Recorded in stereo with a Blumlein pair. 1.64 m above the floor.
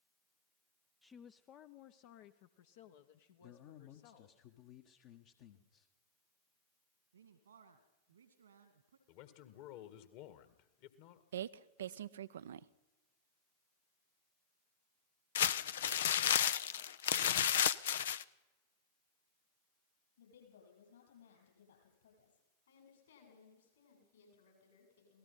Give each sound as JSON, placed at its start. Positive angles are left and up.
{"t": 1.0, "sound": "a woman speaking", "azimuth_deg": 10, "distance_m": 0.6}
{"t": 3.4, "sound": "a man speaking", "azimuth_deg": 45, "distance_m": 1.4}
{"t": 7.1, "sound": "a man speaking", "azimuth_deg": -65, "distance_m": 1.8}
{"t": 9.1, "sound": "a man speaking", "azimuth_deg": 45, "distance_m": 2.0}
{"t": 11.3, "sound": "a woman speaking", "azimuth_deg": -60, "distance_m": 0.6}
{"t": 15.3, "sound": "crumpling", "azimuth_deg": 65, "distance_m": 0.6}
{"t": 20.2, "sound": "a woman speaking", "azimuth_deg": 65, "distance_m": 9.5}
{"t": 22.7, "sound": "a woman speaking", "azimuth_deg": 70, "distance_m": 8.5}